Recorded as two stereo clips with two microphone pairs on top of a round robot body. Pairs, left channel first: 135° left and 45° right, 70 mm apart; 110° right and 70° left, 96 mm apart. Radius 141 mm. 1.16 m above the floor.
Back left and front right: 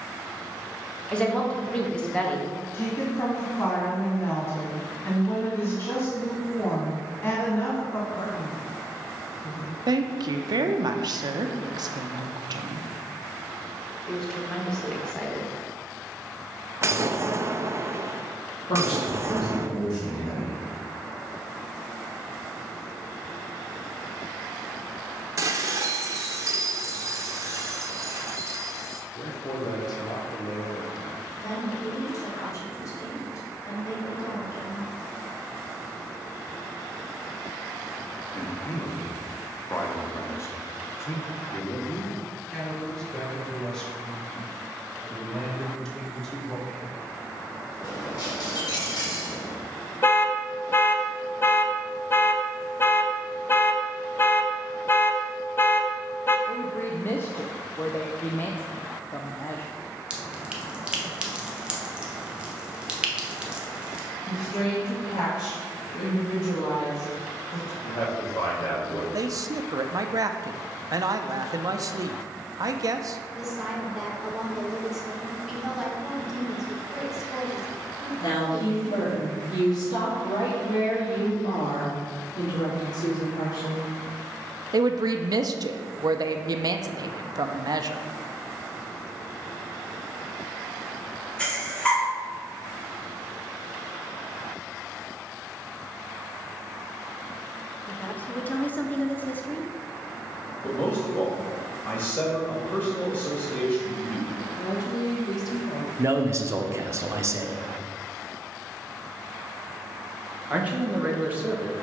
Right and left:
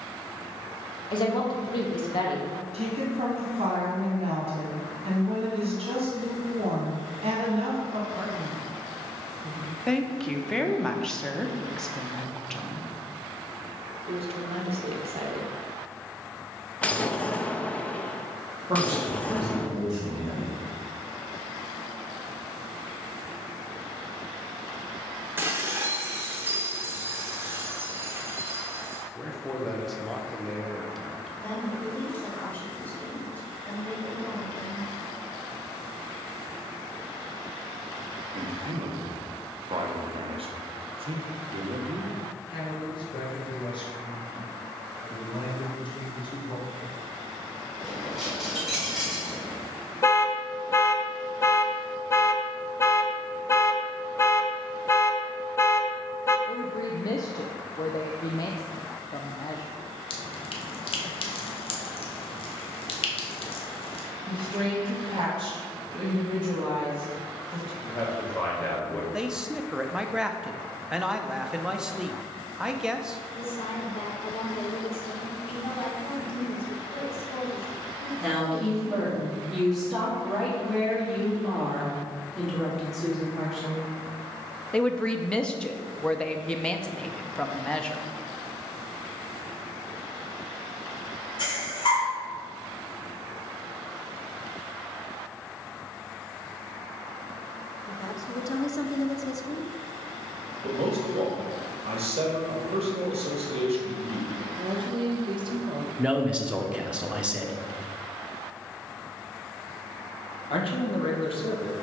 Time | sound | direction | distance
1.1 | a woman speaking | 150° right | 1.5 m
2.7 | a woman speaking | 75° left | 2 m
8.1 | a man speaking | 140° left | 1.4 m
9.9 | a woman speaking | 30° right | 0.8 m
14.1 | a woman speaking | 55° left | 1.1 m
16.8 | an explosion | 45° right | 0.7 m
18.7 | a man speaking | 115° left | 2.5 m
25.4 | dishes clattering | straight ahead | 0.8 m
29.1 | a man speaking | 160° left | 1.3 m
31.4 | a woman speaking | 175° left | 2.5 m
38.3 | a man speaking | 80° left | 1.2 m
42.5 | a man speaking | 140° right | 1.9 m
47.8 | a dropped coin | 150° left | 1.6 m
50.0 | an alarm | 165° right | 0.8 m
56.5 | a woman speaking | 160° right | 0.6 m
60.1 | dripping | 120° right | 1.4 m
64.3 | a woman speaking | 110° left | 1.6 m
67.8 | a man speaking | 170° left | 2.5 m
69.1 | a man speaking | 15° right | 0.6 m
73.3 | a woman speaking | 130° right | 1.6 m
78.2 | a woman speaking | 150° left | 2.5 m
84.7 | a woman speaking | 35° right | 0.7 m
91.4 | breathing | 150° right | 2 m
97.9 | a woman speaking | 155° right | 1.0 m
100.6 | a man speaking | 70° left | 1.6 m
104.4 | a woman speaking | 100° left | 1.2 m
106.0 | a man speaking | 15° right | 0.9 m
110.5 | a man speaking | 110° right | 1.9 m